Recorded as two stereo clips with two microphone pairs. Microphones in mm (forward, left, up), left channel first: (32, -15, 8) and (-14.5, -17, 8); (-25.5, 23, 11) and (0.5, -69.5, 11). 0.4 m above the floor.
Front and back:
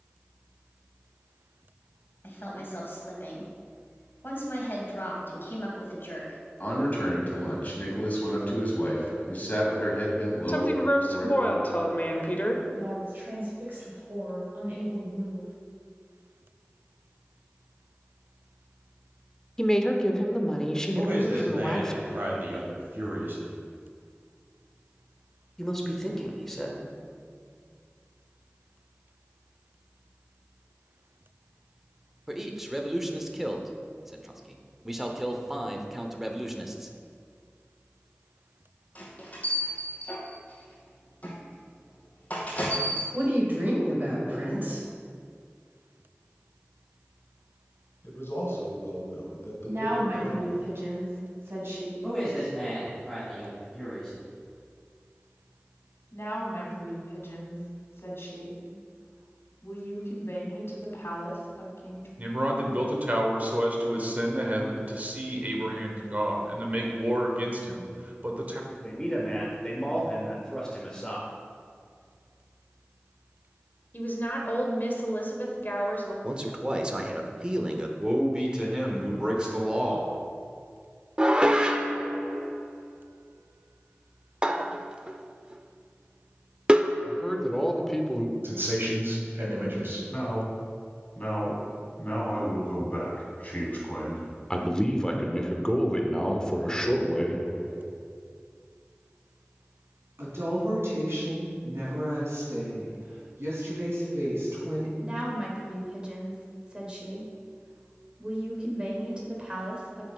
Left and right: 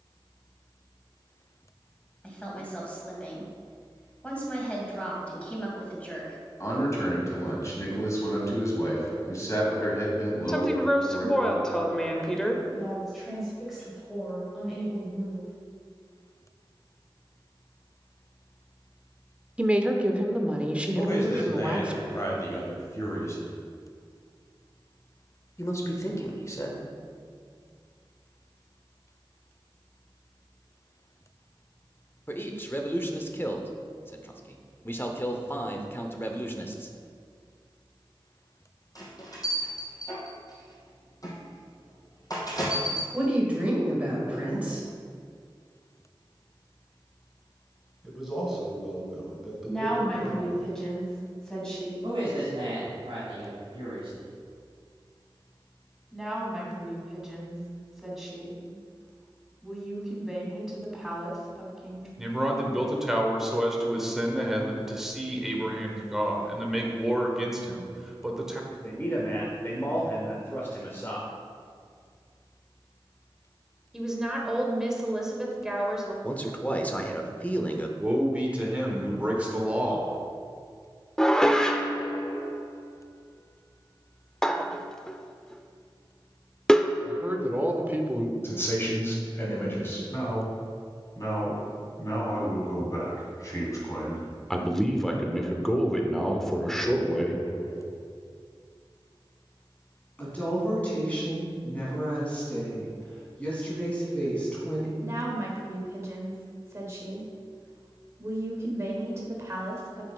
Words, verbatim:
I felt myself slipping. Once my head dropped and came up with a jerk. On returning to lunch, Nicholas went up to his wife, who sat with her head bent low Something over Roast and her Boiled told me, and Peter. Val was transfixed with horror, unable to move. He made her give him the money she had overthrown last. cried the other, furiously. You must be thinking, he said. For each revolutionist killed, said Trotsky, we shall kill five counter-revolutionists. What are you dreaming about, Prince? It was also well known that the now my blue pigeons, said she. Who is this man? Cried the other, furiously. Now, my blue pigeons, said she, will you convey me to the palace of King... Nimrod then built a tower so as to ascend to heaven to see Abraham's God and to make war against him. But the tower... They meet a man, they maul him, and thrust him aside. He was not old Miss Elizabeth Gower's... Once or twice I had a feeling of... Woe be to him who breaks the law. That all the people who sensations and images. Now, now, now I will go back, she exclaimed. I believe I can make a go of it now for a short way. A dull rotation, never as steady. Yesterday's face twenty... Now, my blue pigeons, said she, will you convey me to the palace of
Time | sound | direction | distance
2.2 | a woman speaking | 30° left | 2.5 m
6.6 | a man speaking | 50° left | 2.5 m
10.5 | a woman speaking | 25° left | 1.2 m
12.7 | a woman speaking | 160° right | 2 m
19.6 | a woman speaking | 35° right | 0.7 m
20.9 | a man speaking | 160° left | 2 m
25.6 | a man speaking | 80° left | 1.2 m
32.3 | a man speaking | 110° left | 0.8 m
39.0 | a bell | 55° left | 2.5 m
43.1 | a woman speaking | 145° right | 1.7 m
48.0 | a man speaking | 10° left | 3 m
49.7 | a woman speaking | 170° right | 3.5 m
52.0 | a man speaking | 90° right | 2.5 m
56.1 | a woman speaking | 15° left | 2.5 m
62.2 | a man speaking | 155° right | 1.3 m
68.7 | a man speaking | 60° left | 1.1 m
73.9 | a woman speaking | 5° left | 1.5 m
76.2 | a man speaking | 155° left | 0.8 m
78.0 | a man speaking | 130° right | 1.5 m
81.2 | dishes clattering | 175° right | 0.5 m
87.0 | a man speaking | 65° right | 0.8 m
88.4 | a man speaking | 170° left | 2.5 m
90.1 | a man speaking | 55° left | 3 m
94.5 | a man speaking | 25° left | 0.9 m
100.2 | a woman speaking | straight behind | 3.5 m
105.0 | a woman speaking | 120° right | 1.6 m